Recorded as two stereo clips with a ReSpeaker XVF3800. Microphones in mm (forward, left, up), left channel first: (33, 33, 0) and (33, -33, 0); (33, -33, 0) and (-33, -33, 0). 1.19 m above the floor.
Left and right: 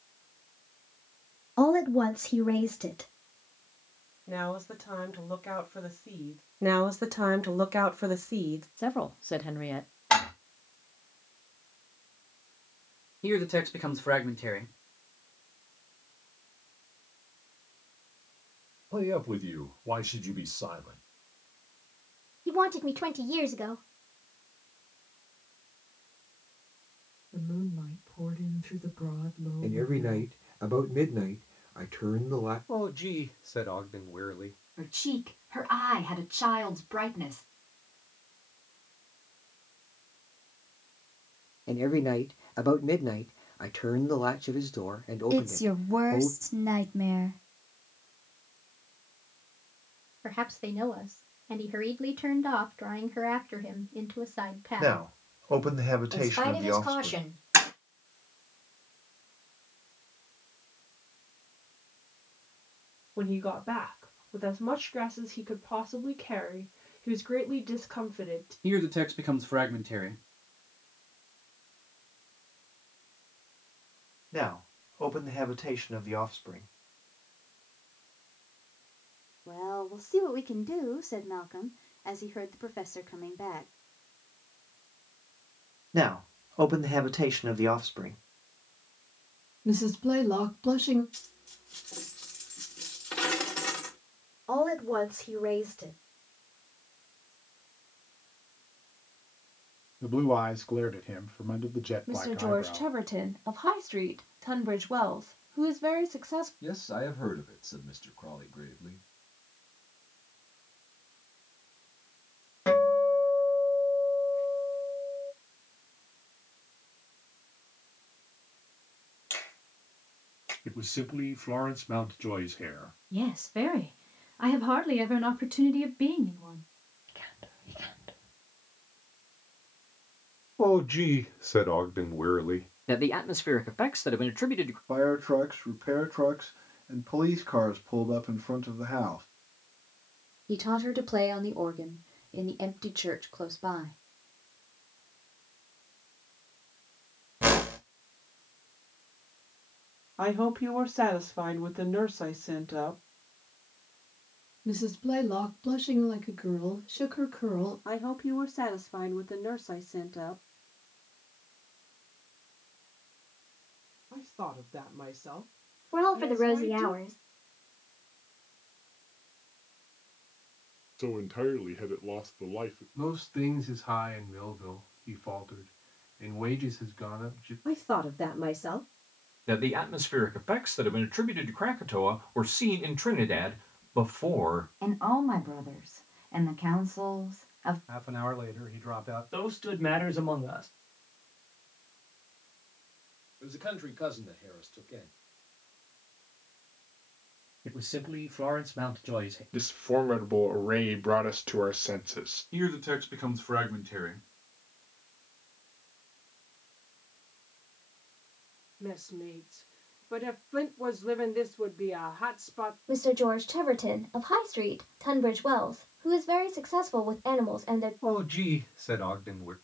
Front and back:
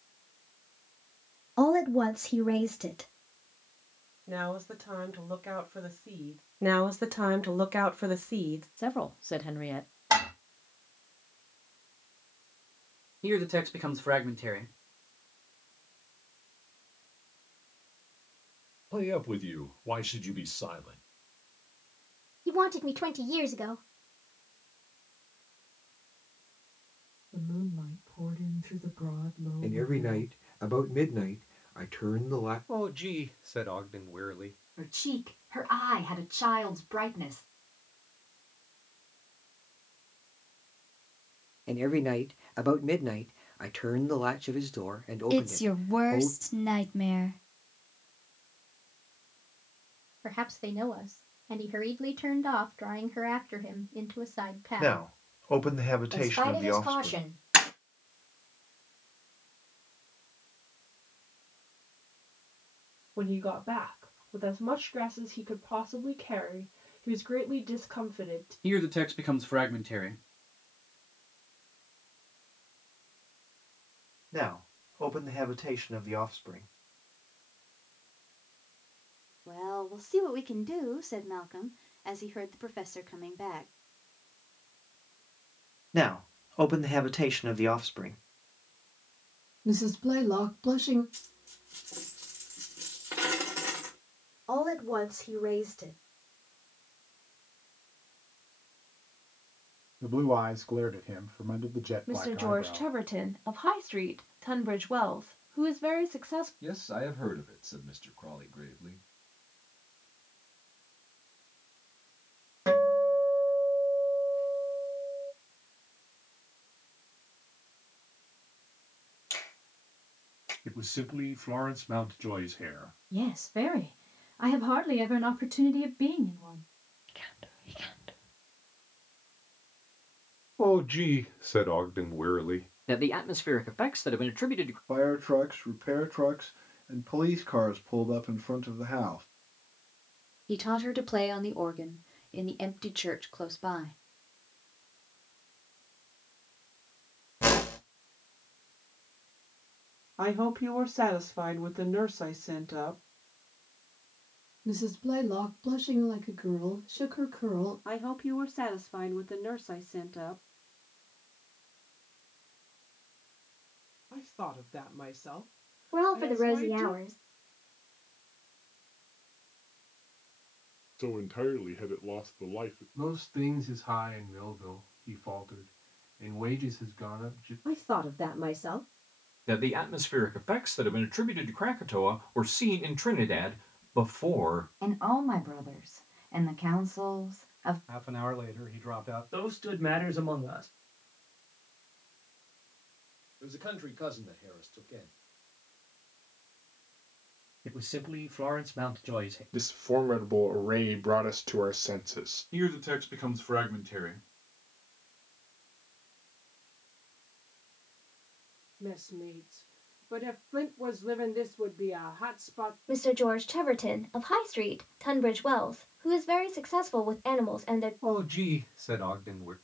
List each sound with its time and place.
1.6 s a woman speaking: 115° left, 0.5 m
4.3 s a woman speaking: 135° left, 1.1 m
6.6 s a woman speaking: 125° right, 0.8 m
8.8 s a woman speaking: 45° left, 0.5 m
10.1 s dishes clattering: 170° left, 1.8 m
13.2 s a man speaking: 135° left, 0.8 m
18.9 s a man speaking: 90° right, 1.2 m
22.5 s a woman speaking: 140° right, 0.6 m
27.3 s a woman speaking: 175° right, 1.7 m
29.6 s a man speaking: 70° right, 0.7 m
32.7 s a man speaking: 100° left, 0.7 m
34.8 s a woman speaking: 160° right, 1.7 m
41.7 s a man speaking: 90° left, 0.5 m
45.3 s a woman speaking: 90° right, 0.5 m
50.2 s a woman speaking: 150° right, 1.2 m
54.8 s a man speaking: 70° right, 0.8 m
56.1 s a woman speaking: 170° left, 1.6 m
57.5 s breaking glass: 110° right, 1.6 m
63.2 s a woman speaking: straight behind, 1.5 m
68.6 s a man speaking: 100° right, 0.5 m
74.3 s a man speaking: 165° left, 1.4 m
79.5 s a woman speaking: 90° left, 0.7 m
85.9 s a man speaking: 90° right, 0.8 m
89.7 s a woman speaking: 145° right, 1.3 m
91.1 s a dropped coin: 160° left, 1.1 m
94.5 s a woman speaking: 155° right, 1.9 m
100.0 s a man speaking: 165° left, 0.8 m
102.1 s a woman speaking: 115° right, 0.8 m
106.6 s a man speaking: 115° left, 0.8 m
112.7 s a guitar: 145° left, 1.1 m
119.3 s a finger snap: 40° left, 0.7 m
120.7 s a man speaking: 150° left, 1.6 m
123.1 s a woman speaking: 155° right, 0.9 m
127.1 s whispering: 95° right, 0.7 m
130.6 s a man speaking: 55° left, 0.7 m
132.9 s a man speaking: 50° left, 0.5 m
134.9 s a man speaking: 130° right, 0.9 m
140.5 s a woman speaking: 85° right, 0.9 m
147.4 s a whoosh: 45° right, 0.7 m
150.2 s a woman speaking: 150° right, 1.6 m
154.7 s a woman speaking: 160° left, 1.5 m
157.8 s a woman speaking: 65° left, 0.5 m
164.1 s a woman speaking: 85° right, 0.8 m
165.9 s a woman speaking: 160° left, 1.5 m
171.0 s a man speaking: 5° right, 0.6 m
172.9 s a man speaking: 165° right, 1.9 m
177.7 s a woman speaking: 160° right, 1.4 m
179.5 s a man speaking: 145° right, 1.5 m
184.8 s a woman speaking: 140° right, 1.3 m
187.9 s a man speaking: 120° right, 1.2 m
189.3 s a man speaking: 165° right, 1.9 m
193.4 s a man speaking: 165° right, 1.7 m
197.7 s a man speaking: 140° right, 1.1 m
199.5 s a man speaking: 155° right, 0.7 m
202.5 s a man speaking: 140° right, 1.3 m
208.8 s a woman speaking: 170° right, 1.4 m
212.9 s a woman speaking: 80° right, 1.1 m
218.0 s a man speaking: 155° left, 1.8 m